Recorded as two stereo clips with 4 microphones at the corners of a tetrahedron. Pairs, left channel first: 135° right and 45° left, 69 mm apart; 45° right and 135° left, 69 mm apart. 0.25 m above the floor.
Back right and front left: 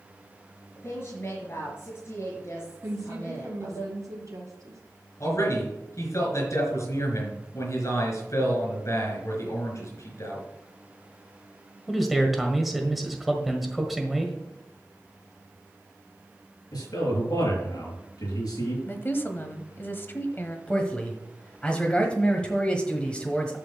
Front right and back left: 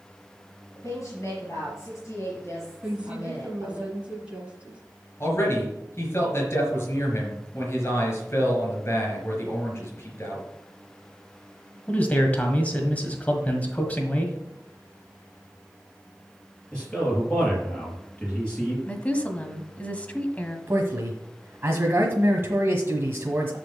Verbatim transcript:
Things should make about sixty-eight deaths a minute. From residents of Justice. Already, he felt that death was near him when his eyes fell on the bag where the oranges peeked out. "What is there, Tommy?" said Missus Clubpins coaxingly. "This fellow who bought it now, did he see?" Methuselah is a street Arab. Fourthly, as regards meritorious duties towards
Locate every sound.
0.7 s a woman speaking: 95° right, 4 m
2.8 s a woman speaking: 65° left, 2.5 m
5.2 s a man speaking: 95° right, 4.5 m
11.9 s a man speaking: 40° right, 1.6 m
16.7 s a man speaking: 120° right, 6 m
18.9 s a woman speaking: 100° right, 1.2 m
20.7 s a man speaking: 160° left, 1.3 m